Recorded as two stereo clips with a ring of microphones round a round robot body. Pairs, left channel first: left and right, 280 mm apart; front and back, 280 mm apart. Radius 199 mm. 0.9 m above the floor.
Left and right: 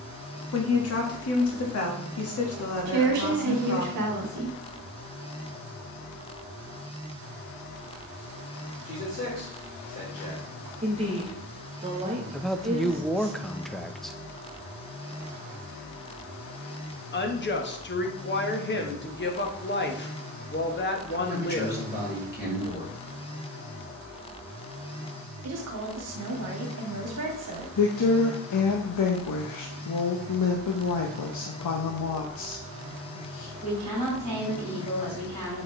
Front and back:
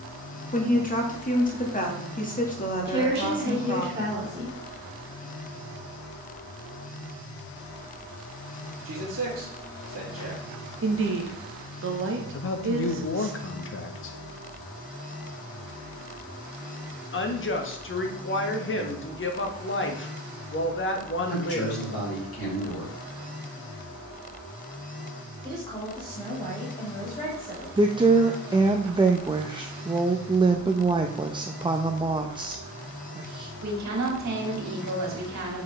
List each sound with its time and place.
0.5 s a woman speaking: 60° left, 1.6 m
2.9 s a woman speaking: 105° right, 2 m
8.8 s a man speaking: 150° left, 2 m
10.8 s a woman speaking: 155° right, 0.8 m
12.3 s a man speaking: straight ahead, 0.8 m
17.1 s a woman speaking: 40° left, 1.4 m
21.3 s a man speaking: 35° left, 3.5 m
25.4 s a woman speaking: 75° right, 1.7 m
27.8 s a woman speaking: 105° left, 0.7 m
33.6 s a woman speaking: 165° left, 3 m